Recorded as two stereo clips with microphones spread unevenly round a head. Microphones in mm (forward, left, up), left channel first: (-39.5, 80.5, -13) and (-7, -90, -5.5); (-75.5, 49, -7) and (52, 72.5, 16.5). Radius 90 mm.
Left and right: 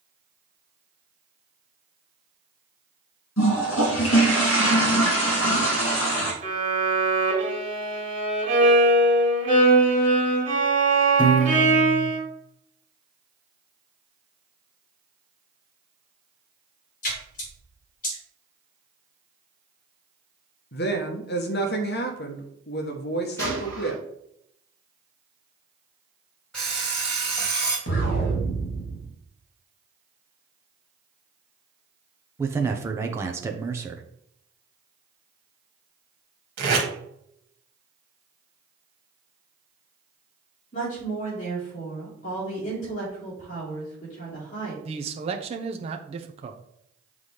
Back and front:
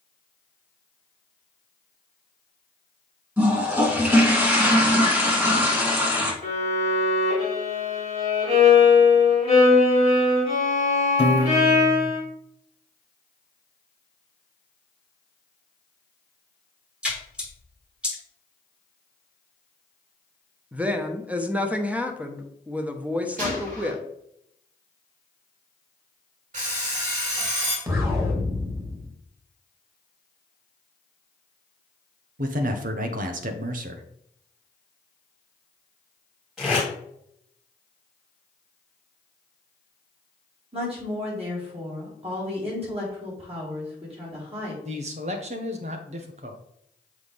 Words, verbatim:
Then, as nothing happened, with a voice like a whip, With an effort, I glanced at Mercer. Much more, therefore, all the intellectual powers which are the highest. The selection is not difficult.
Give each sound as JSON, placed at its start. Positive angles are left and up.
{"t": 3.4, "sound": "a toilet flushing", "azimuth_deg": 85, "distance_m": 2.0}
{"t": 6.4, "sound": "a violin", "azimuth_deg": -35, "distance_m": 2.5}
{"t": 11.2, "sound": "a piano", "azimuth_deg": 145, "distance_m": 1.0}
{"t": 17.0, "sound": "a splash", "azimuth_deg": 80, "distance_m": 1.9}
{"t": 20.7, "sound": "a woman speaking", "azimuth_deg": 80, "distance_m": 0.9}
{"t": 23.4, "sound": "a gunshot", "azimuth_deg": 20, "distance_m": 3.5}
{"t": 26.5, "sound": "an alarm clock", "azimuth_deg": 15, "distance_m": 3.5}
{"t": 27.9, "sound": "an explosion", "azimuth_deg": 75, "distance_m": 2.0}
{"t": 32.4, "sound": "a man speaking", "azimuth_deg": -5, "distance_m": 0.7}
{"t": 36.6, "sound": "tape being pulled", "azimuth_deg": -75, "distance_m": 2.0}
{"t": 40.7, "sound": "a woman speaking", "azimuth_deg": 50, "distance_m": 3.5}
{"t": 44.8, "sound": "a man speaking", "azimuth_deg": -25, "distance_m": 0.7}